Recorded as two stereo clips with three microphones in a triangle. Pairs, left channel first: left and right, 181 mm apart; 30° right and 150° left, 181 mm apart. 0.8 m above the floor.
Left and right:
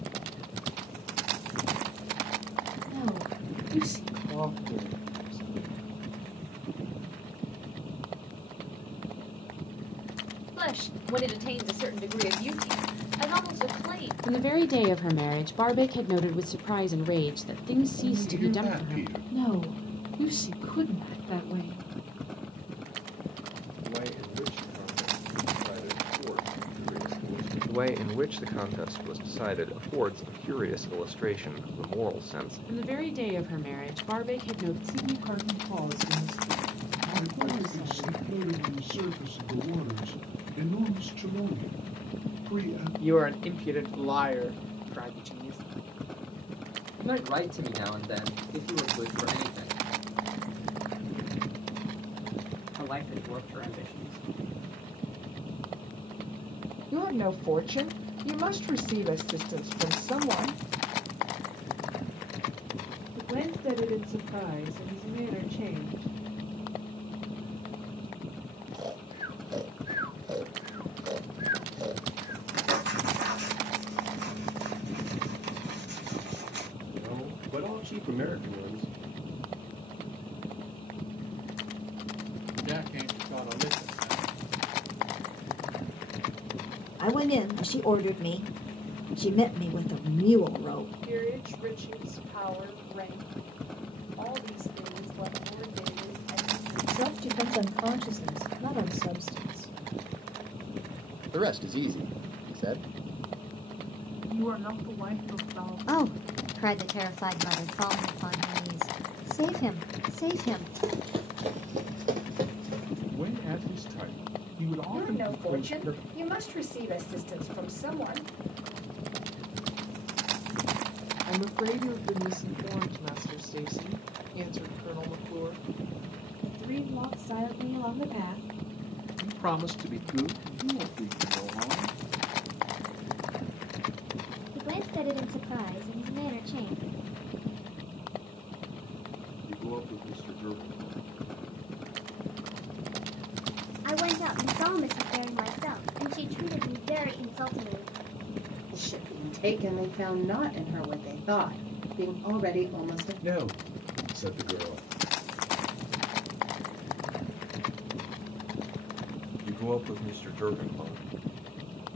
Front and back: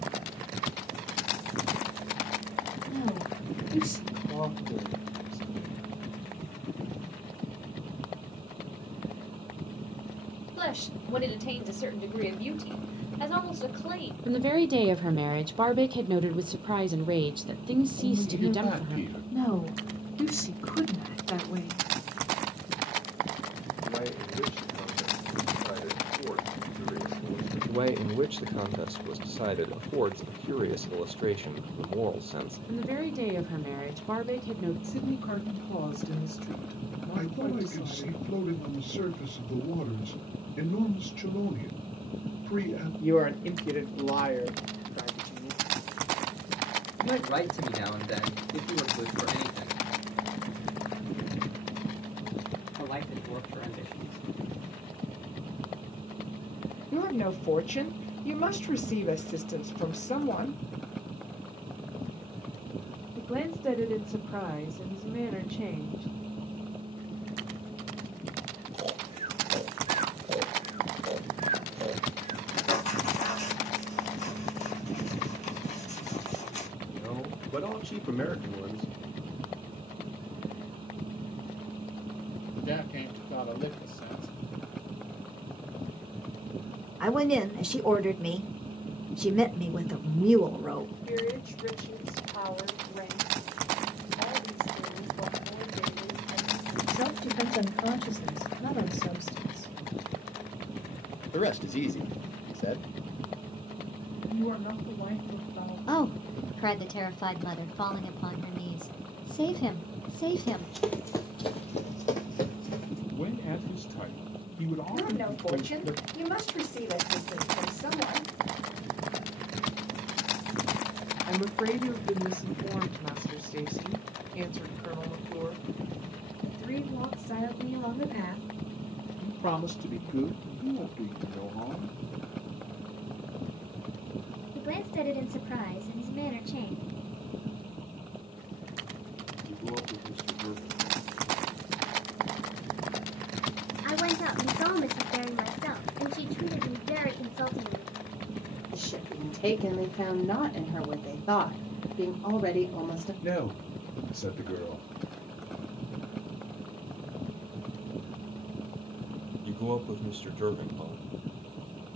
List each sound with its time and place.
2.9 s a woman speaking: 70° right, 2.5 m
4.3 s a man speaking: 15° left, 1.1 m
10.6 s a woman speaking: 10° left, 1.7 m
14.2 s a woman speaking: 125° left, 0.5 m
18.0 s a man speaking: 90° right, 1.4 m
19.3 s a woman speaking: 40° left, 1.2 m
23.8 s a man speaking: 100° right, 1.5 m
27.7 s a man speaking: 170° right, 0.5 m
32.7 s a woman speaking: straight behind, 0.7 m
34.8 s a woman speaking: 45° right, 1.7 m
37.1 s a man speaking: 40° right, 2 m
43.0 s a man speaking: straight ahead, 1.1 m
47.0 s a man speaking: 20° right, 2.0 m
52.8 s a man speaking: 10° left, 1.9 m
56.9 s a woman speaking: 40° right, 1.0 m
63.2 s a woman speaking: 125° right, 0.9 m
68.7 s snoring: 155° right, 0.6 m
72.5 s writing: 80° right, 1.3 m
77.0 s a man speaking: 120° right, 0.9 m
82.7 s a man speaking: 65° right, 1.8 m
87.0 s a woman speaking: 70° left, 0.9 m
91.0 s a woman speaking: 60° right, 2.5 m
96.9 s a woman speaking: 30° right, 1.8 m
101.3 s a man speaking: 40° right, 0.5 m
104.3 s a woman speaking: 5° right, 2.5 m
105.9 s a woman speaking: 25° left, 0.7 m
110.5 s running footsteps: 175° right, 0.8 m; by 113.0 s 60° right, 2.0 m
113.1 s a man speaking: 40° right, 0.6 m
114.9 s a woman speaking: 55° right, 2.5 m
121.2 s a woman speaking: 135° right, 0.9 m
126.4 s a woman speaking: 35° right, 1.7 m
129.2 s a man speaking: 5° left, 1.3 m
134.6 s a woman speaking: 30° right, 1.4 m
139.5 s a man speaking: 25° left, 1.5 m
143.8 s a woman speaking: 40° right, 1.3 m
148.7 s a woman speaking: 90° right, 1.7 m
153.2 s a man speaking: 55° right, 1.1 m
159.4 s a man speaking: 165° right, 0.7 m